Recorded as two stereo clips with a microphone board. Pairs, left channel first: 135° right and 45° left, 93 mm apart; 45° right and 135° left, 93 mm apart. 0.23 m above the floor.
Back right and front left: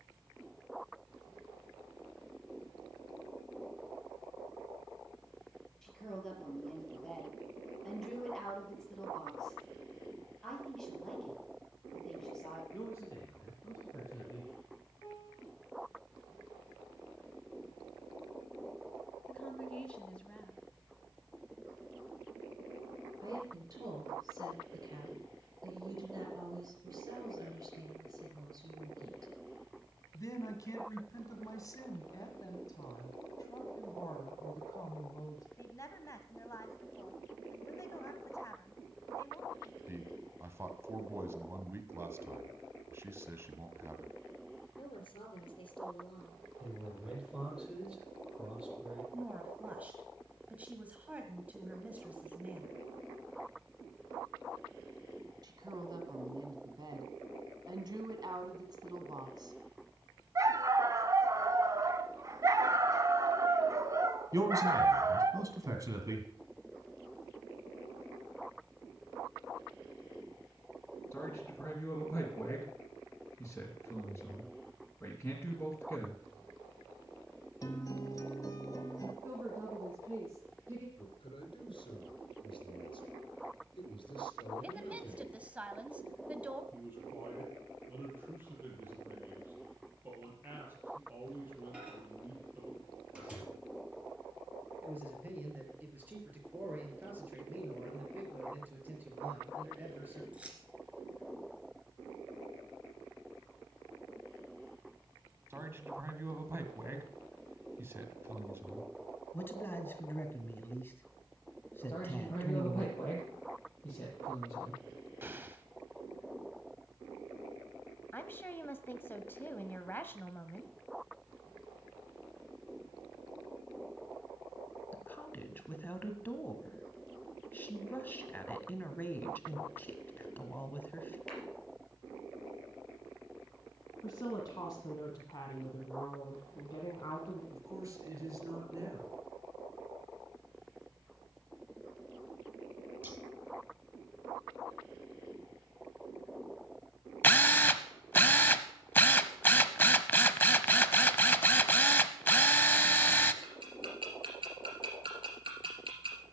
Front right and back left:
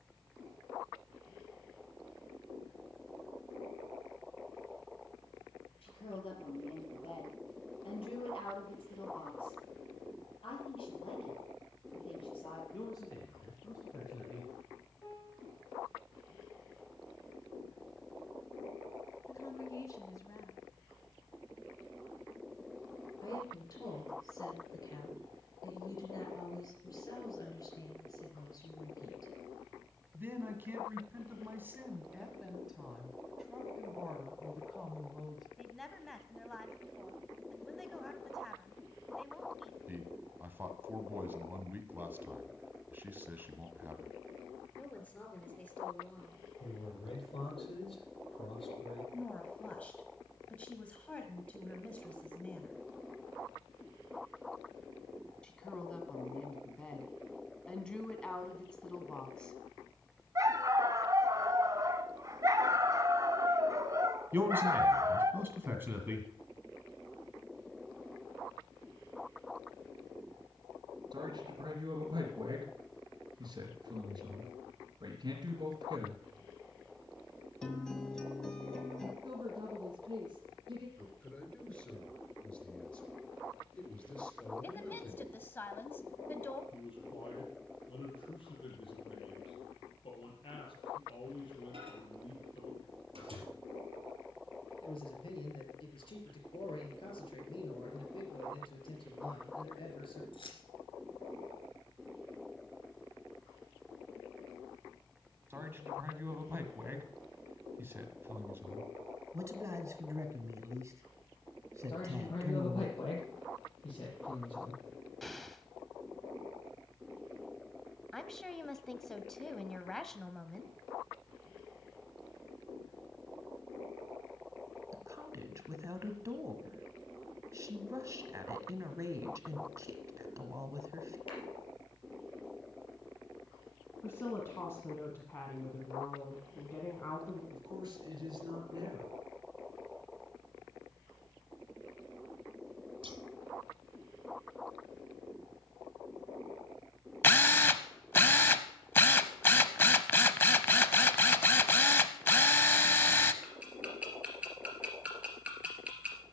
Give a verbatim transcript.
Curled up on the end of the bed and drew it out of its little box. I think she'll like it. Then she sighed. You're always in there, Colin. Don't talk about it too early. The congregation is wrapped. I have been told, said the cat, that you do not always yourselves understand the signals you repeat. Then I can't repent of my sin. At that time, Trot and Barter overcome in both. They've never met in their lives before, and when they go out of the tavern, they won't meet. Pete, I fought four boys in one week last time. She says she won't have it. No one saw them as they stole along. They were gray foxes, crossbred. Nora flushed, but she was hardened to her mistress's manner. She curled up on the end of the bed and drew it out of its little box. Yours name, most affectionately. Sorry to deprive you of a pipe, Wag, he said, filling his own, but you can't do both together. Gilbert doubled his pace. Did he? How could I do so? Was the answer. It was the spell. In the midst of the silence, the door. He was quiet, unobtrusive in his ways, but when asked, he always went to the relief of a. It was his opinion that it was cheaper to quarry and concentrate Lenore in a good way than to attempt to run under adverse circumstances. Sorry to deprive you of a pipe, Wag, he said, filling his own. Much obliged for directing me, at least, said Sorry Tad, to deprive you of a pipe, Wag, he said, filling his own. I'm sure you must think so too in your rational moment. Without a door. She rushed at it in a rage and kicked at the wall with her feet. Priscilla tossed the note to Patty with a groan, and getting out the... Of course it is not now.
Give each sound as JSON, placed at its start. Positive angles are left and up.
{"t": 5.8, "sound": "a woman speaking", "azimuth_deg": -50, "distance_m": 5.5}
{"t": 12.7, "sound": "a man speaking", "azimuth_deg": -85, "distance_m": 2.5}
{"t": 15.0, "sound": "a piano", "azimuth_deg": -85, "distance_m": 4.5}
{"t": 19.3, "sound": "a woman speaking", "azimuth_deg": -65, "distance_m": 1.8}
{"t": 23.2, "sound": "a woman speaking", "azimuth_deg": 0, "distance_m": 5.0}
{"t": 30.1, "sound": "a man speaking", "azimuth_deg": -165, "distance_m": 2.0}
{"t": 32.1, "sound": "a woman speaking", "azimuth_deg": -140, "distance_m": 1.8}
{"t": 35.6, "sound": "a woman speaking", "azimuth_deg": -135, "distance_m": 1.4}
{"t": 39.9, "sound": "a man speaking", "azimuth_deg": 85, "distance_m": 1.3}
{"t": 44.8, "sound": "a woman speaking", "azimuth_deg": -115, "distance_m": 3.5}
{"t": 46.6, "sound": "a man speaking", "azimuth_deg": -35, "distance_m": 8.0}
{"t": 49.1, "sound": "a woman speaking", "azimuth_deg": 5, "distance_m": 1.6}
{"t": 55.4, "sound": "a woman speaking", "azimuth_deg": 30, "distance_m": 2.0}
{"t": 60.4, "sound": "a dog barking", "azimuth_deg": 90, "distance_m": 0.6}
{"t": 64.3, "sound": "a man speaking", "azimuth_deg": 75, "distance_m": 2.0}
{"t": 71.1, "sound": "a man speaking", "azimuth_deg": 155, "distance_m": 2.5}
{"t": 77.6, "sound": "a guitar", "azimuth_deg": -125, "distance_m": 1.7}
{"t": 79.2, "sound": "a woman speaking", "azimuth_deg": 105, "distance_m": 2.5}
{"t": 81.0, "sound": "a man speaking", "azimuth_deg": -120, "distance_m": 3.0}
{"t": 84.6, "sound": "a woman speaking", "azimuth_deg": -10, "distance_m": 1.2}
{"t": 86.7, "sound": "a man speaking", "azimuth_deg": -20, "distance_m": 5.5}
{"t": 91.7, "sound": "a microwave", "azimuth_deg": 125, "distance_m": 4.0}
{"t": 94.8, "sound": "a man speaking", "azimuth_deg": -25, "distance_m": 4.5}
{"t": 100.3, "sound": "keys jangling", "azimuth_deg": -30, "distance_m": 2.5}
{"t": 105.5, "sound": "a man speaking", "azimuth_deg": 90, "distance_m": 1.7}
{"t": 109.3, "sound": "a man speaking", "azimuth_deg": 170, "distance_m": 1.8}
{"t": 111.9, "sound": "a man speaking", "azimuth_deg": -75, "distance_m": 6.5}
{"t": 115.2, "sound": "an explosion", "azimuth_deg": 40, "distance_m": 1.0}
{"t": 118.1, "sound": "a woman speaking", "azimuth_deg": -125, "distance_m": 1.0}
{"t": 124.9, "sound": "a woman speaking", "azimuth_deg": 165, "distance_m": 1.4}
{"t": 131.3, "sound": "a clap", "azimuth_deg": -50, "distance_m": 4.0}
{"t": 134.0, "sound": "a woman speaking", "azimuth_deg": -100, "distance_m": 1.7}
{"t": 137.5, "sound": "a man speaking", "azimuth_deg": 95, "distance_m": 4.0}
{"t": 143.0, "sound": "scissors", "azimuth_deg": 115, "distance_m": 1.2}
{"t": 147.2, "sound": "a drill", "azimuth_deg": -90, "distance_m": 0.6}
{"t": 153.4, "sound": "ticking", "azimuth_deg": 60, "distance_m": 3.0}